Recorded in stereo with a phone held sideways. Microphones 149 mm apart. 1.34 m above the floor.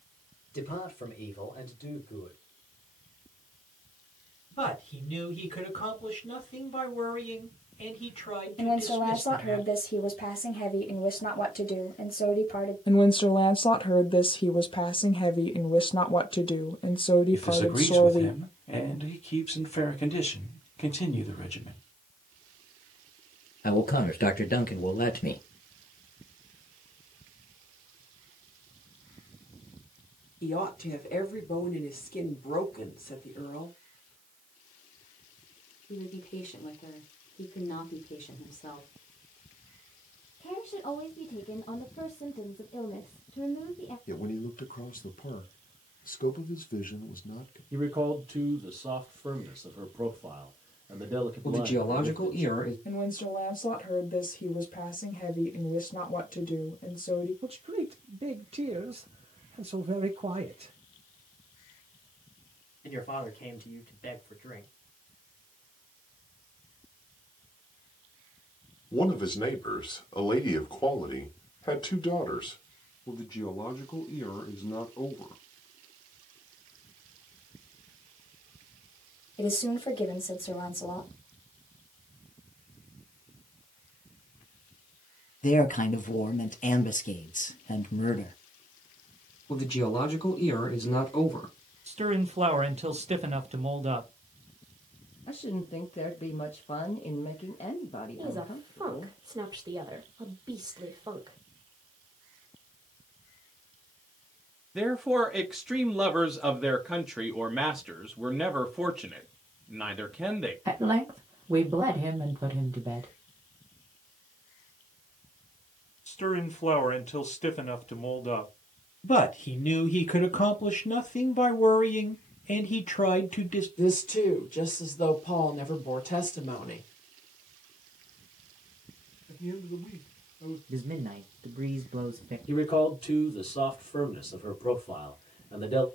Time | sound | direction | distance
0.5 | a man speaking | 85° left | 3.5 m
4.5 | a man speaking | 50° left (ahead or behind) | 3.5 m
8.6 | a woman speaking | 80° left | 1.7 m
12.9 | a woman speaking | 35° left (ahead or behind) | 0.6 m
17.3 | a man speaking | 45° left (ahead or behind) | 1.4 m
23.6 | a man speaking | 80° left | 0.8 m
30.4 | a woman speaking | 85° left | 2.0 m
35.9 | a woman speaking | 65° left (ahead or behind) | 1.6 m
40.4 | a woman speaking | 55° left (ahead or behind) | 1.1 m
44.1 | a man speaking | 70° left (ahead or behind) | 0.9 m
47.7 | a man speaking | 25° right (ahead or behind) | 1.1 m
51.4 | a man speaking | 70° left (ahead or behind) | 1.9 m
52.9 | a woman speaking | 70° left (ahead or behind) | 1.8 m
57.4 | a man speaking | 45° right (ahead or behind) | 0.5 m
62.8 | a man speaking | 80° left | 2 m
68.9 | a man speaking | 30° left (ahead or behind) | 1.2 m
73.1 | a man speaking | 25° left (ahead or behind) | 0.8 m
79.4 | a woman speaking | 35° left (ahead or behind) | 1.9 m
85.4 | a man speaking | 60° left (ahead or behind) | 0.8 m
89.5 | a man speaking | 40° left (ahead or behind) | 2 m
91.9 | a man speaking | 50° right (ahead or behind) | 0.8 m
95.3 | a woman speaking | 45° left (ahead or behind) | 0.7 m
98.2 | a woman speaking | 25° right (ahead or behind) | 1.4 m
104.8 | a man speaking | centre (ahead or behind) | 0.7 m
110.7 | a woman speaking | 20° right (ahead or behind) | 0.8 m
116.1 | a man speaking | 50° left (ahead or behind) | 1.1 m
119.0 | a man speaking | 55° left (ahead or behind) | 0.9 m
123.8 | a woman speaking | 60° left (ahead or behind) | 2 m
129.3 | a man speaking | 80° left | 2.5 m
130.7 | a man speaking | 80° right | 0.7 m
132.5 | a man speaking | 45° left (ahead or behind) | 3 m